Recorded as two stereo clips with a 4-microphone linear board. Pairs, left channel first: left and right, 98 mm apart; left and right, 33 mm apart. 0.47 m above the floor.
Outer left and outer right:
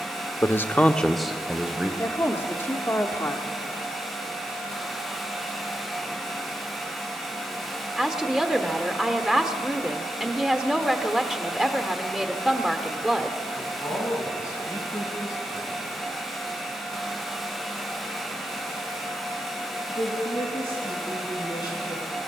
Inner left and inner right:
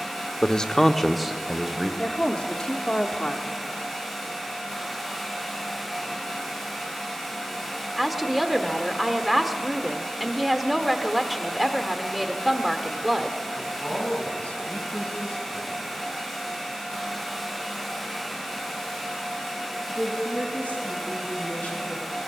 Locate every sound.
0.4 s a man speaking: 25° left (ahead or behind), 0.9 m; by 1.9 s 10° right (ahead or behind), 1.5 m
2.0 s a woman speaking: 20° left (ahead or behind), 1.3 m
8.0 s a woman speaking: 10° right (ahead or behind), 1.4 m
13.6 s a man speaking: 30° left (ahead or behind), 5 m
19.9 s a woman speaking: 40° left (ahead or behind), 6.5 m